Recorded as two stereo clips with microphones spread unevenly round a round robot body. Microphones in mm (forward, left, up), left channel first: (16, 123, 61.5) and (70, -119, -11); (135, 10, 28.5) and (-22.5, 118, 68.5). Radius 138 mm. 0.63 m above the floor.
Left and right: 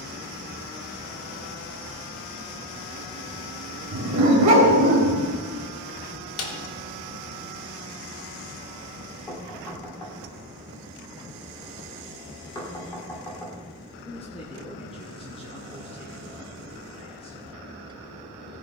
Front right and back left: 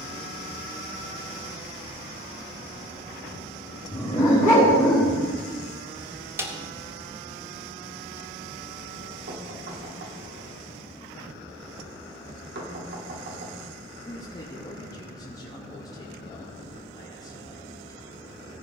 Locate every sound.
3.9 s a dog barking: 110° right, 4 m
6.4 s a snare drum: 60° left, 1.9 m
9.3 s knocking: 170° right, 1.7 m
14.1 s a man speaking: 30° left, 2.0 m